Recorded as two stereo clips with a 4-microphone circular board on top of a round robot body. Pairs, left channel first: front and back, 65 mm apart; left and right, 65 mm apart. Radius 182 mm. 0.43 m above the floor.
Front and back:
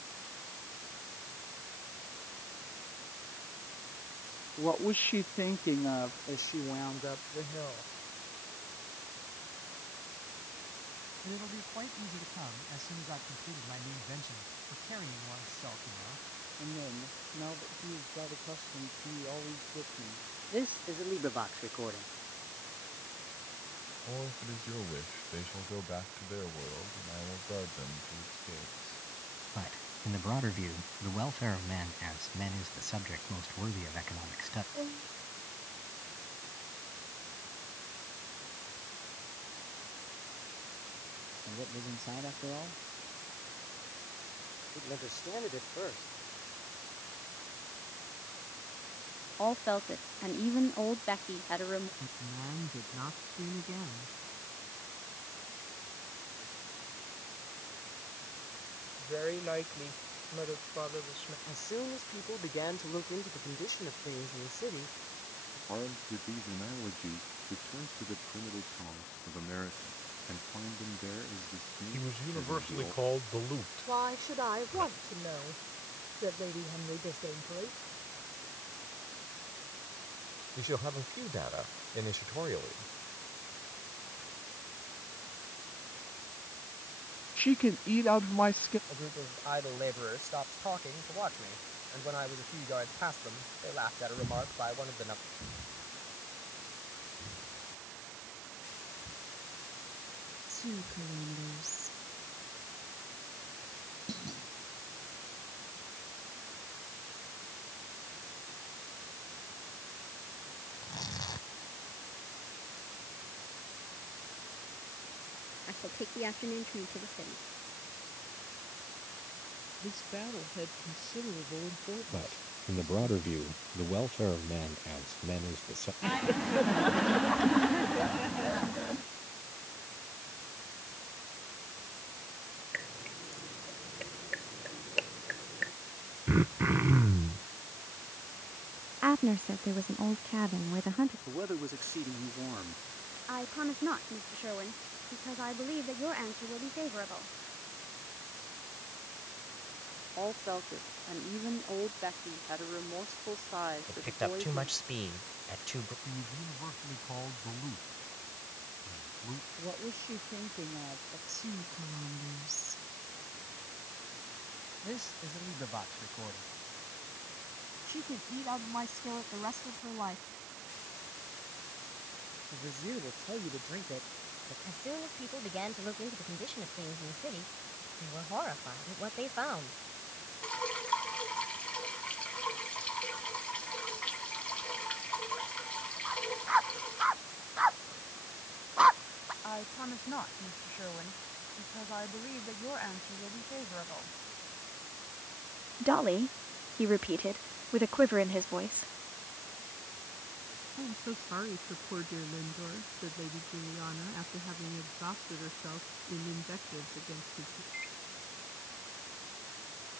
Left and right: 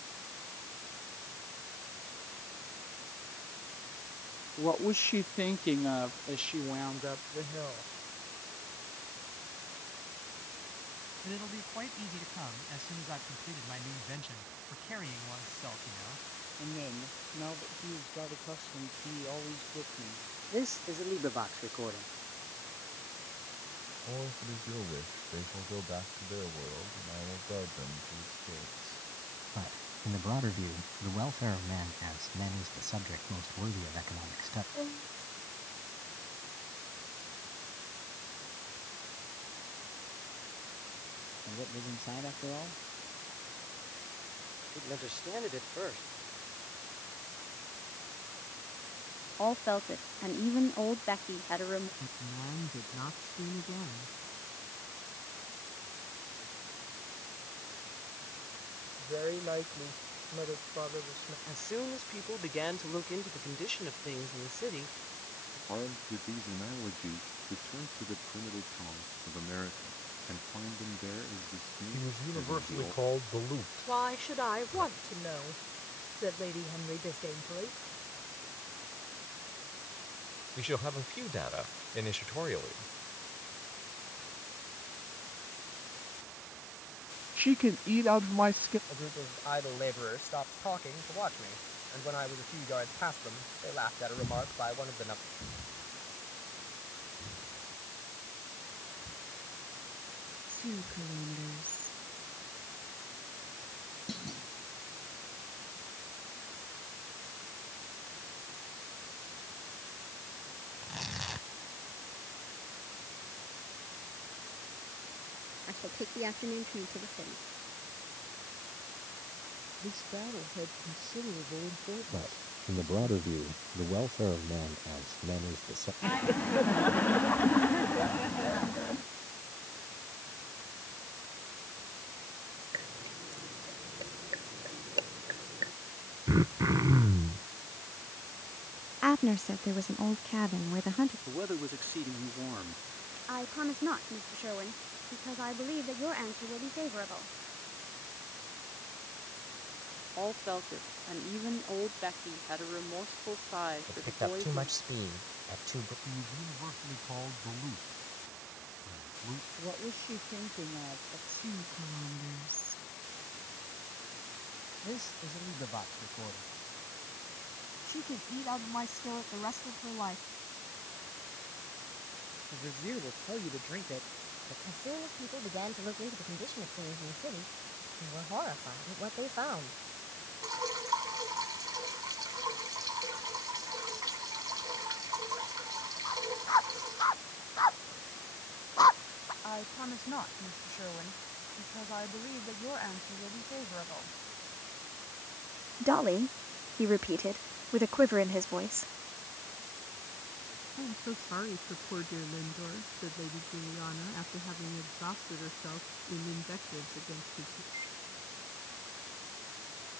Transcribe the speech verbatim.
What was she thinking of as she wound up the hill? And it'll be quite easy to come as soon as I've completed my new invention for carrying one's belt, you know. And then, now that he's got accustomed, he always gets me. This is a LibriVox recording. Or if it is your wish, they shall go back to their world, and I will guard them to escape. But, in the broader view, the welfare of man as man is the subject most worthy of economic study. And what was inside after all? Didn't understand it at first. All felt it, and even old Becky had a room. But man did not scream again. Very likely, muttered Father the Smith. As soon as people began to look into the condition of things in the city, armed with these analogies, we turn to the primitive songs of America and find them there as distinct. He was universally called the lute. Why should I want to know? Said Lady Henry disdainfully. We shall have a few data initiatorially. She can eat out of my skin. A group of idle laborers stopped talking to watch me, and when I was a few yards past them, they laughed at a remark by one of the number. Two kilometers. I shall take the afternoon train to the city. This battle had considerable importance. But, in the broader view, the welfare of man as man is the subject. Abner said there was an old cabin where the hunter... The weather was exceedingly warm. I promise not, Mister Sherwin, because I believe that your answer will be favorable. All felt it, and even old Becky had a remorseful sigh for the boys. It picked up too much speed at two... He was universally called the lute. Lute. What was she thinking of? Two kilometers. This is a LibriVox recording. She can eat out of my skillet the rest of her life. The Vizier will tell you to drink it. But as soon as people began to look into the condition of things in the city, they were horrified at what they found. I promise not, Mister Sherwin, because I believe that your answer will be favorable. Dolly, he repeated, with a quiver in his voice. I am so sorry for poor dear Lindor, said Lady Juliana, after having exhausted herself in invectives against his...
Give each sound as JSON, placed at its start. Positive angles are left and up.
{"t": 4.6, "sound": "a woman speaking", "azimuth_deg": 75}
{"t": 11.2, "sound": "a man speaking", "azimuth_deg": -165}
{"t": 16.6, "sound": "a man speaking", "azimuth_deg": 180}
{"t": 20.5, "sound": "a man speaking", "azimuth_deg": -115}
{"t": 24.1, "sound": "a man speaking", "azimuth_deg": -75}
{"t": 29.6, "sound": "a man speaking", "azimuth_deg": -95}
{"t": 34.7, "sound": "a violin", "azimuth_deg": 160}
{"t": 41.5, "sound": "a man speaking", "azimuth_deg": 140}
{"t": 44.8, "sound": "a man speaking", "azimuth_deg": -15}
{"t": 49.4, "sound": "a woman speaking", "azimuth_deg": 50}
{"t": 52.0, "sound": "a woman speaking", "azimuth_deg": 120}
{"t": 59.0, "sound": "a woman speaking", "azimuth_deg": -100}
{"t": 61.5, "sound": "a woman speaking", "azimuth_deg": 10}
{"t": 65.7, "sound": "a man speaking", "azimuth_deg": 50}
{"t": 71.9, "sound": "a man speaking", "azimuth_deg": 75}
{"t": 73.9, "sound": "a woman speaking", "azimuth_deg": 175}
{"t": 80.6, "sound": "a man speaking", "azimuth_deg": -175}
{"t": 87.4, "sound": "a woman speaking", "azimuth_deg": -50}
{"t": 88.9, "sound": "a man speaking", "azimuth_deg": 140}
{"t": 94.2, "sound": "breathing", "azimuth_deg": 155}
{"t": 100.5, "sound": "a woman speaking", "azimuth_deg": -150}
{"t": 104.1, "sound": "a clunk", "azimuth_deg": 175}
{"t": 110.7, "sound": "tearing paper", "azimuth_deg": 0}
{"t": 115.7, "sound": "a woman speaking", "azimuth_deg": -50}
{"t": 119.8, "sound": "a woman speaking", "azimuth_deg": -90}
{"t": 122.1, "sound": "a man speaking", "azimuth_deg": -85}
{"t": 126.0, "sound": "laughter", "azimuth_deg": 95}
{"t": 132.7, "sound": "dripping", "azimuth_deg": -90}
{"t": 136.3, "sound": "throat clearing", "azimuth_deg": -125}
{"t": 139.0, "sound": "a woman speaking", "azimuth_deg": 175}
{"t": 141.3, "sound": "a man speaking", "azimuth_deg": -140}
{"t": 143.3, "sound": "a woman speaking", "azimuth_deg": -135}
{"t": 150.2, "sound": "a woman speaking", "azimuth_deg": -150}
{"t": 153.9, "sound": "a man speaking", "azimuth_deg": -95}
{"t": 156.1, "sound": "a man speaking", "azimuth_deg": -55}
{"t": 159.6, "sound": "a woman speaking", "azimuth_deg": -135}
{"t": 161.3, "sound": "a woman speaking", "azimuth_deg": -145}
{"t": 164.8, "sound": "a man speaking", "azimuth_deg": 95}
{"t": 167.9, "sound": "a woman speaking", "azimuth_deg": 135}
{"t": 172.5, "sound": "a man speaking", "azimuth_deg": 155}
{"t": 174.7, "sound": "a woman speaking", "azimuth_deg": -100}
{"t": 180.4, "sound": "dripping", "azimuth_deg": -70}
{"t": 186.1, "sound": "a dog barking", "azimuth_deg": 105}
{"t": 189.4, "sound": "a woman speaking", "azimuth_deg": 55}
{"t": 195.8, "sound": "a woman speaking", "azimuth_deg": -125}
{"t": 200.8, "sound": "a woman speaking", "azimuth_deg": 135}
{"t": 207.7, "sound": "a microwave", "azimuth_deg": -105}